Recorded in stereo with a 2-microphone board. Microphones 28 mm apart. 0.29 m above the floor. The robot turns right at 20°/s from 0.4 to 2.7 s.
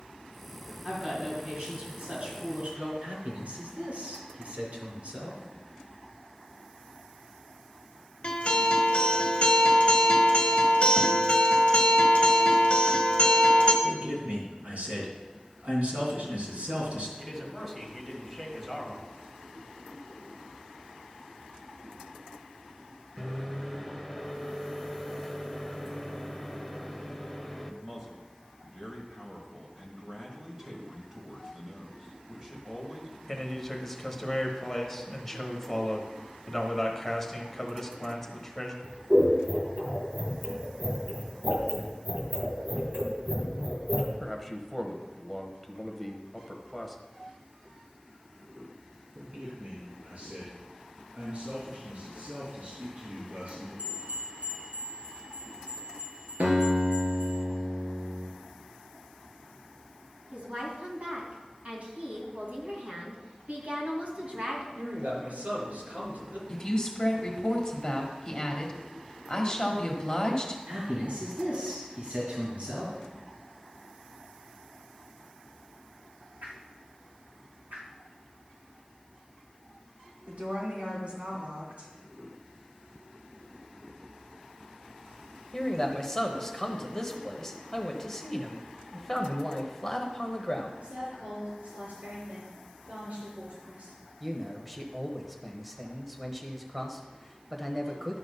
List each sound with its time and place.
0.8 s a woman speaking: 140° right, 2.5 m; by 2.9 s 100° right, 2.5 m
3.0 s a man speaking: 60° right (ahead or behind), 3 m
8.2 s a guitar: 40° left (ahead or behind), 1.3 m
13.8 s a man speaking: 65° right (ahead or behind), 3.5 m
17.2 s a man speaking: 10° right (ahead or behind), 1.9 m
23.2 s a microwave: centre (ahead or behind), 0.8 m
27.8 s a man speaking: 20° right (ahead or behind), 1.8 m
33.3 s a man speaking: 10° left (ahead or behind), 1.2 m
38.8 s scissors: 55° right (ahead or behind), 2 m
44.2 s a man speaking: centre (ahead or behind), 1.1 m
49.1 s a man speaking: 60° right (ahead or behind), 3.5 m
53.8 s a bell: 70° right (ahead or behind), 2.5 m
56.4 s a guitar: 80° right, 2.5 m
60.3 s a woman speaking: 55° right (ahead or behind), 2.5 m
64.8 s a man speaking: 70° right (ahead or behind), 4.5 m
66.5 s a woman speaking: 25° left (ahead or behind), 1.6 m
70.7 s a man speaking: 55° right (ahead or behind), 2.5 m
76.4 s a whoosh: 75° right (ahead or behind), 3.5 m
80.3 s a woman speaking: 50° right (ahead or behind), 3 m
85.5 s a man speaking: 15° left (ahead or behind), 1.1 m
90.8 s a woman speaking: 65° right (ahead or behind), 3.5 m
94.2 s a man speaking: centre (ahead or behind), 1.2 m